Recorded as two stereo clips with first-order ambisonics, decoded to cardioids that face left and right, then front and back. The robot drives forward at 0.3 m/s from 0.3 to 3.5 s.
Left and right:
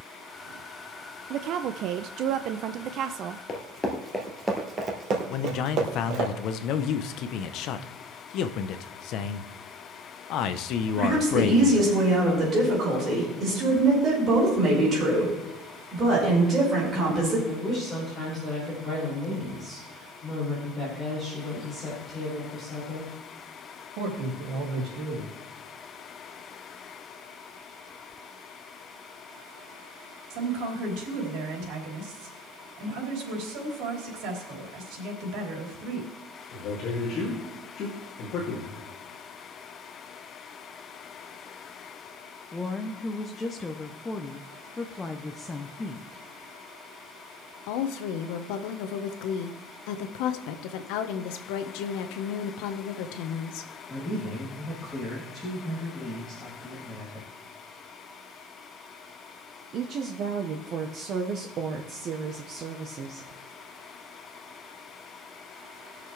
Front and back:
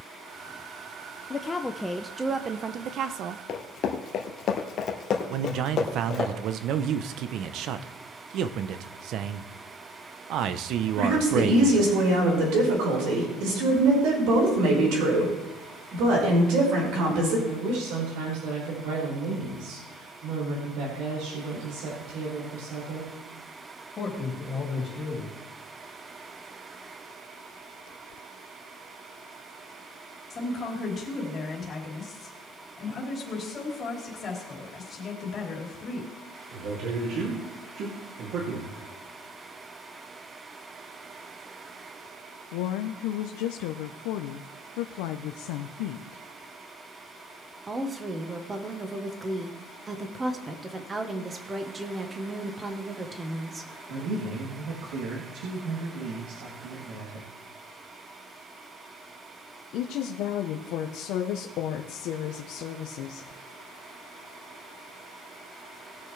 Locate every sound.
1.3 s a woman speaking: 65° right, 0.5 m; by 3.4 s 145° right, 0.7 m
3.5 s running footsteps: 35° left, 1.8 m; by 6.3 s 65° right, 3 m
5.3 s a man speaking: 135° left, 0.8 m
11.0 s a woman speaking: 150° right, 5 m
17.5 s a woman speaking: 165° left, 5 m
24.0 s a man speaking: 70° right, 2.5 m
30.3 s a woman speaking: 70° right, 3.5 m
36.5 s a man speaking: 140° left, 2.5 m
42.5 s a woman speaking: 15° left, 0.7 m
47.7 s a woman speaking: 105° left, 1.1 m
53.9 s a man speaking: 175° left, 3 m
59.7 s a woman speaking: 40° right, 0.9 m